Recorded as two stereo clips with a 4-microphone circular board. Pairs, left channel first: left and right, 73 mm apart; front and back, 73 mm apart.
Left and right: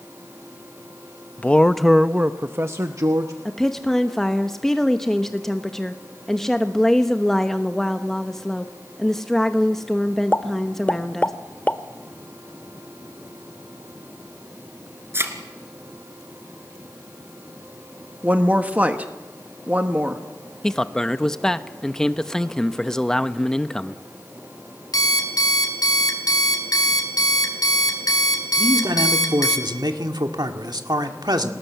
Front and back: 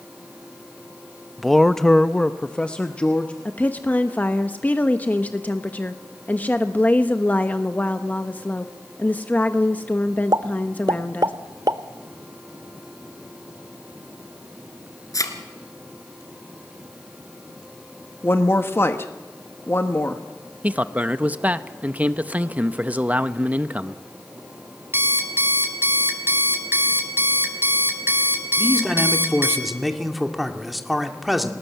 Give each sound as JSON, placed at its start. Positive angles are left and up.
{"t": 1.4, "sound": "a man speaking", "azimuth_deg": 90, "distance_m": 0.8}
{"t": 3.5, "sound": "a woman speaking", "azimuth_deg": 15, "distance_m": 1.0}
{"t": 10.3, "sound": "a pop", "azimuth_deg": 155, "distance_m": 0.9}
{"t": 15.1, "sound": "a thud", "azimuth_deg": -35, "distance_m": 2.5}
{"t": 18.2, "sound": "a woman speaking", "azimuth_deg": -30, "distance_m": 1.2}
{"t": 20.6, "sound": "a man speaking", "azimuth_deg": 155, "distance_m": 0.7}
{"t": 24.9, "sound": "an alarm clock", "azimuth_deg": 120, "distance_m": 3.5}
{"t": 28.6, "sound": "a man speaking", "azimuth_deg": -90, "distance_m": 1.8}